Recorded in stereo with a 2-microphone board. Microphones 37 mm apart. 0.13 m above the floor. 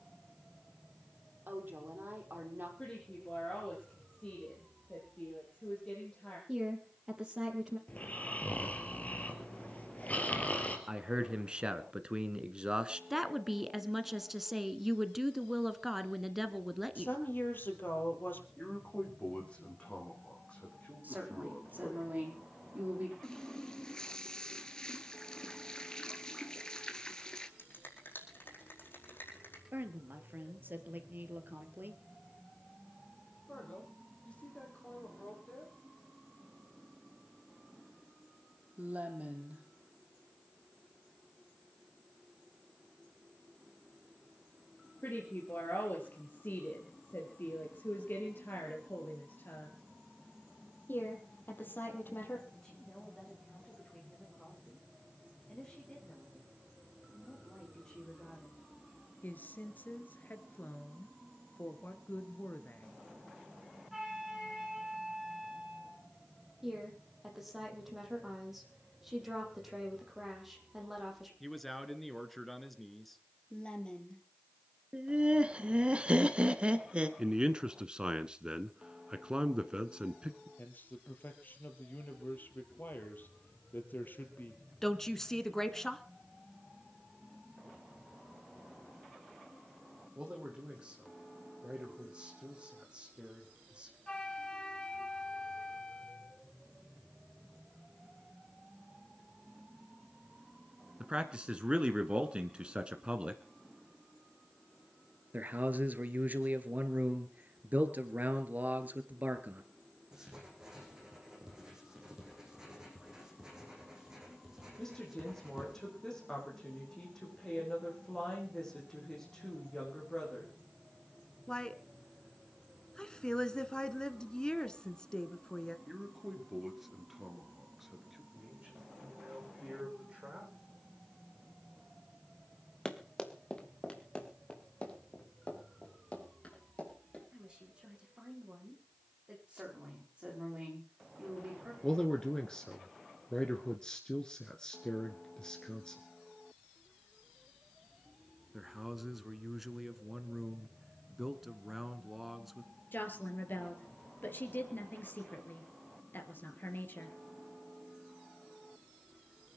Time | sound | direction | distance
1.5 | a woman speaking | 55° right (ahead or behind) | 4.5 m
2.8 | a woman speaking | 25° left (ahead or behind) | 5.5 m
6.5 | a woman speaking | 15° right (ahead or behind) | 3.5 m
7.9 | snoring | 40° left (ahead or behind) | 3 m
10.9 | a man speaking | 25° right (ahead or behind) | 1.2 m
13.1 | a woman speaking | 5° right (ahead or behind) | 1.1 m
16.9 | a woman speaking | 55° left (ahead or behind) | 3.5 m
18.6 | a man speaking | 30° left (ahead or behind) | 6.5 m
21.0 | a woman speaking | 45° right (ahead or behind) | 5.5 m
23.2 | a running tap | 20° left (ahead or behind) | 1.3 m
27.6 | a finger snap | 60° left (ahead or behind) | 4.5 m
29.7 | a woman speaking | 55° right (ahead or behind) | 2 m
33.5 | a man speaking | 35° left (ahead or behind) | 6.5 m
38.8 | a woman speaking | 40° right (ahead or behind) | 4 m
45.0 | a woman speaking | 55° left (ahead or behind) | 3 m
50.9 | a woman speaking | 60° left (ahead or behind) | 4.5 m
52.5 | a woman speaking | 15° left (ahead or behind) | 9 m
59.2 | a woman speaking | 50° left (ahead or behind) | 1.7 m
63.9 | a flute | 5° right (ahead or behind) | 4.5 m
66.6 | a woman speaking | 5° right (ahead or behind) | 6 m
71.4 | a man speaking | 5° left (ahead or behind) | 1.7 m
73.5 | a woman speaking | 25° left (ahead or behind) | 2.5 m
74.9 | laughter | 30° right (ahead or behind) | 1.2 m
77.2 | a man speaking | 20° right (ahead or behind) | 1.1 m
80.6 | a man speaking | 50° left (ahead or behind) | 3 m
84.8 | a woman speaking | 10° left (ahead or behind) | 1.1 m
90.2 | a man speaking | 25° right (ahead or behind) | 6 m
94.1 | a flute | 25° left (ahead or behind) | 0.6 m
101.0 | a man speaking | 25° right (ahead or behind) | 1.3 m
105.3 | a man speaking | 45° right (ahead or behind) | 1.9 m
110.1 | writing | 15° right (ahead or behind) | 6.5 m
114.8 | a woman speaking | 15° left (ahead or behind) | 7 m
121.5 | a woman speaking | 20° left (ahead or behind) | 1.1 m
125.9 | a man speaking | 5° right (ahead or behind) | 2.5 m
128.3 | a man speaking | 30° right (ahead or behind) | 9 m
132.8 | running footsteps | 20° left (ahead or behind) | 2 m
137.3 | a woman speaking | 25° right (ahead or behind) | 7.5 m
139.5 | a woman speaking | 25° right (ahead or behind) | 9.5 m
141.8 | a man speaking | 20° left (ahead or behind) | 1.4 m
148.5 | a man speaking | 5° right (ahead or behind) | 1.1 m
152.9 | a woman speaking | 55° left (ahead or behind) | 3 m